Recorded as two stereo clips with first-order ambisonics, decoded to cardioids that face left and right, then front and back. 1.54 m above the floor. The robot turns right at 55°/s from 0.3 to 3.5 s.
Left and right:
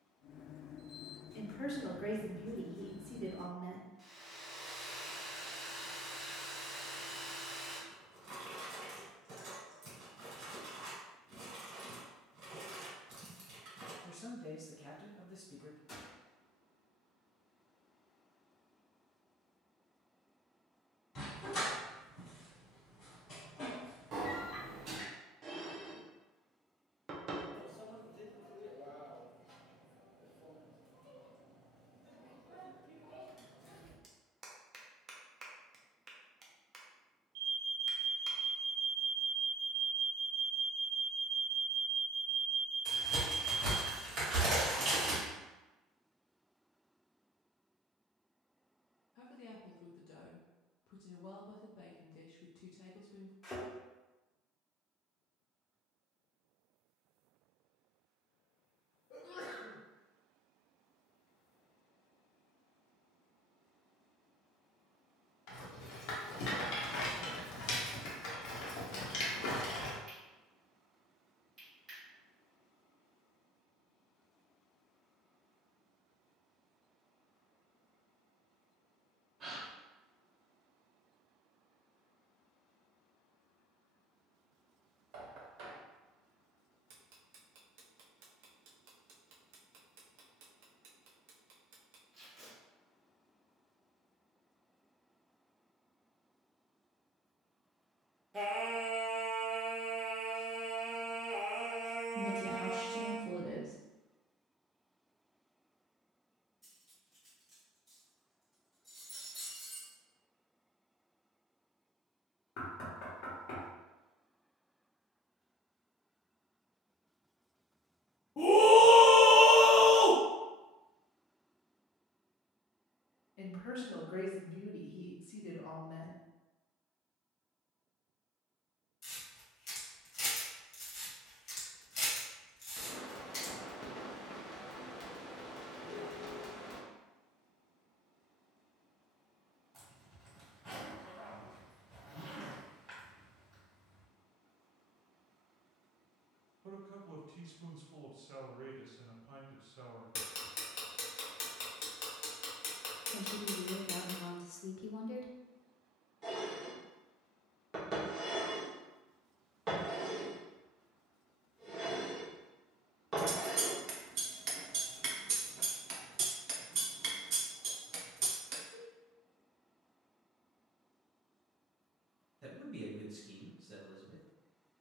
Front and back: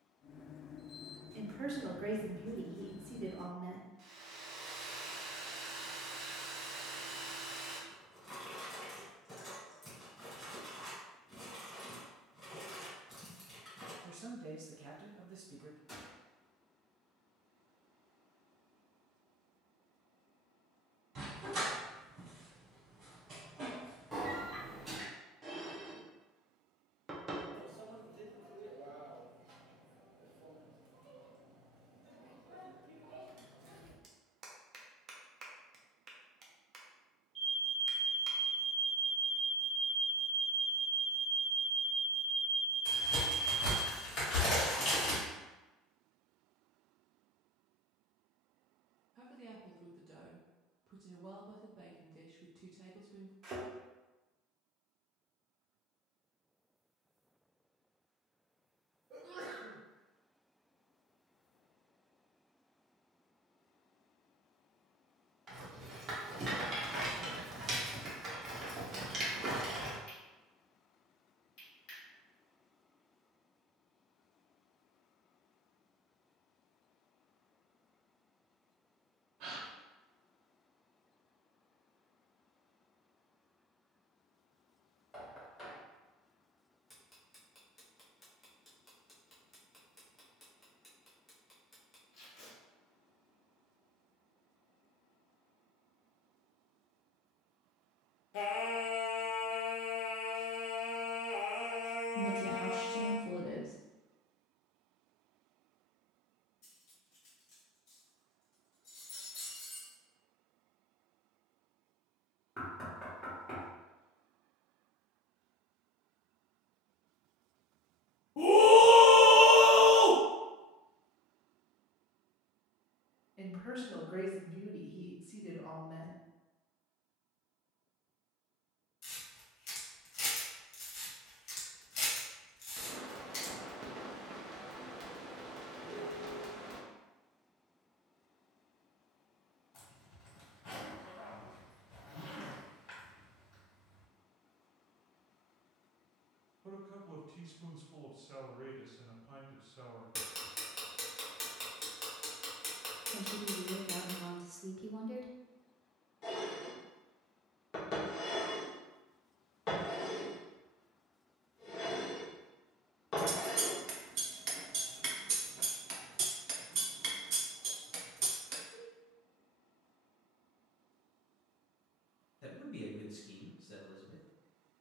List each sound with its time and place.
1.3 s a woman speaking: 120° left, 0.7 m; by 3.9 s 120° right, 0.7 m
4.0 s a hair dryer: 175° right, 0.7 m
7.9 s a drawer: 90° right, 1.8 m
14.0 s a man speaking: 165° left, 1.2 m
15.9 s a gunshot: 75° left, 1.5 m
21.1 s a dog barking: 125° left, 1.4 m
24.1 s a sliding door: 95° right, 0.7 m
25.4 s dishes clattering: 120° right, 0.6 m
27.5 s a microwave: 175° left, 1.0 m
34.0 s a clap: 145° right, 0.5 m
37.4 s an alarm: 90° right, 1.4 m
42.9 s a crack: 35° right, 1.4 m
49.1 s a woman speaking: 115° left, 0.5 m
53.4 s a thud: 150° left, 1.2 m
59.1 s a sneeze: 115° left, 0.9 m
65.5 s a rattle: 110° left, 0.8 m
70.1 s cutlery clinking: 15° right, 1.6 m
79.4 s a gasp: 150° right, 0.7 m
85.1 s knocking: 80° right, 1.3 m
86.9 s ticking: 80° right, 0.7 m
92.1 s tape being pulled: 25° right, 1.6 m
98.3 s singing: 10° right, 0.6 m
102.2 s a woman speaking: 10° right, 0.6 m
106.6 s cutlery clinking: 5° right, 1.4 m
112.6 s knocking: 80° left, 1.0 m
118.4 s a scream: 35° left, 0.7 m
123.4 s a woman speaking: 80° left, 0.9 m
129.0 s a camera shutter: 35° left, 1.1 m
132.8 s a pop: 140° left, 0.8 m
135.8 s a piano: 85° left, 1.6 m
139.7 s a zipper: 20° right, 1.9 m
146.6 s a man speaking: 115° right, 0.9 m
150.2 s ticking: 80° left, 0.7 m
153.1 s a woman speaking: 95° left, 0.5 m
156.2 s dishes clattering: 25° right, 1.0 m
163.2 s scissors: 135° right, 0.6 m
168.7 s a cowbell: 55° right, 1.1 m
172.4 s a man speaking: 20° right, 1.6 m